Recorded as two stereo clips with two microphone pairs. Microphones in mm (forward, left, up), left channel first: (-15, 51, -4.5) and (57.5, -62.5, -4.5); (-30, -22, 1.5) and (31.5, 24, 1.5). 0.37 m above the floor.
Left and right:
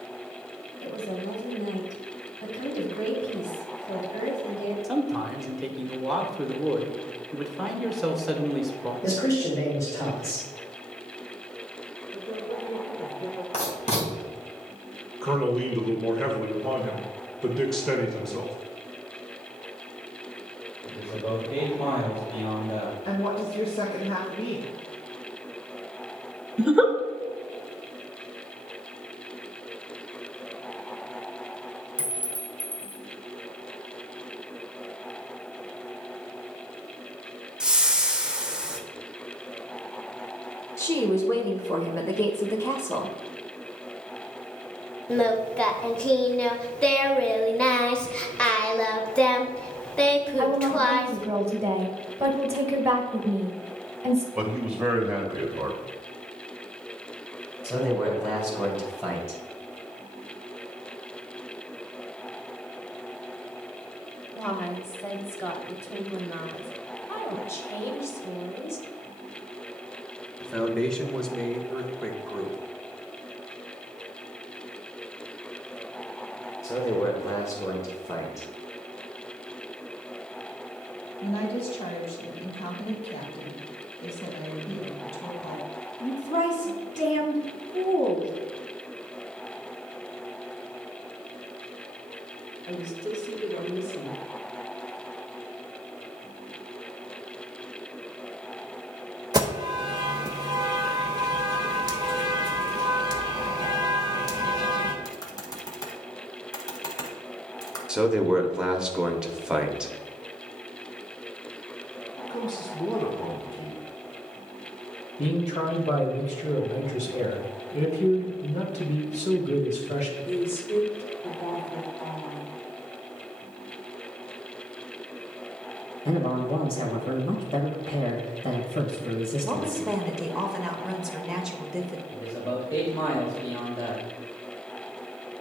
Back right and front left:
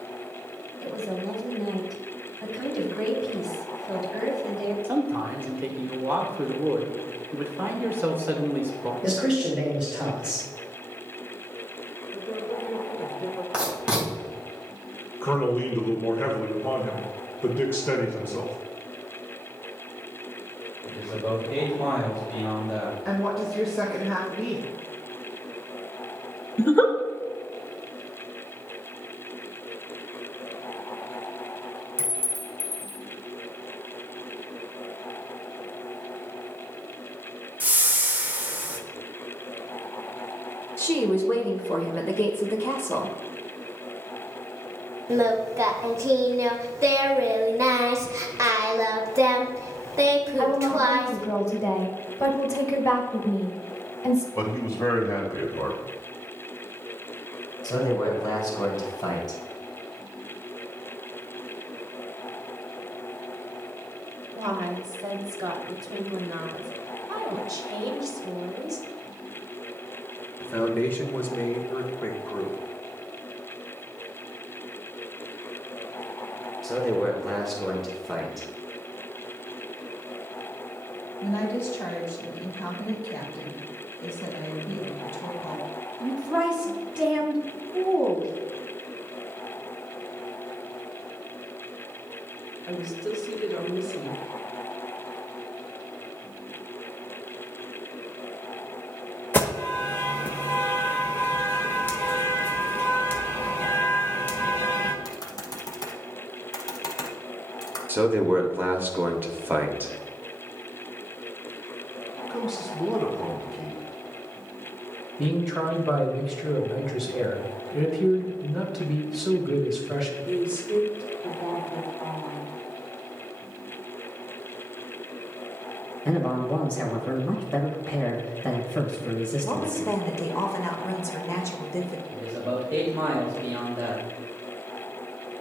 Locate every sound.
0.8 s a woman speaking: 120° left, 2.0 m
4.8 s a man speaking: 25° left, 1.1 m
9.0 s a man speaking: 95° left, 1.4 m
12.1 s a man speaking: 150° left, 1.5 m
13.5 s writing: 110° left, 1.7 m
15.2 s a man speaking: 150° right, 0.9 m
20.9 s a man speaking: 115° left, 2 m
23.1 s a woman speaking: 130° left, 1.3 m
26.6 s a giggle: 125° right, 0.7 m
32.0 s a clink: 125° right, 0.6 m
37.6 s a whoosh: 15° left, 0.6 m
40.8 s a woman speaking: straight behind, 1.2 m
45.1 s singing: 45° left, 0.9 m
50.4 s a woman speaking: 120° right, 1.5 m
54.4 s a man speaking: 135° right, 1.7 m
57.6 s a man speaking: 165° right, 2.5 m
64.3 s a woman speaking: 55° left, 1.4 m
70.4 s a man speaking: 155° right, 0.9 m
76.6 s a man speaking: 135° left, 0.9 m
81.2 s a woman speaking: 160° left, 2.0 m
86.0 s a woman speaking: 110° left, 2 m
92.7 s a woman speaking: 120° left, 1.9 m
99.3 s an alarm: 95° right, 0.9 m
105.0 s typing on a keyboard: 175° right, 1.2 m
107.9 s a man speaking: 15° left, 0.8 m
112.2 s a man speaking: 110° left, 0.9 m
115.2 s a man speaking: 120° left, 2.0 m
120.2 s a woman speaking: 75° left, 1.4 m
126.0 s a man speaking: 150° left, 1.9 m
129.4 s a woman speaking: 140° right, 1.1 m
132.1 s a man speaking: 75° left, 1.1 m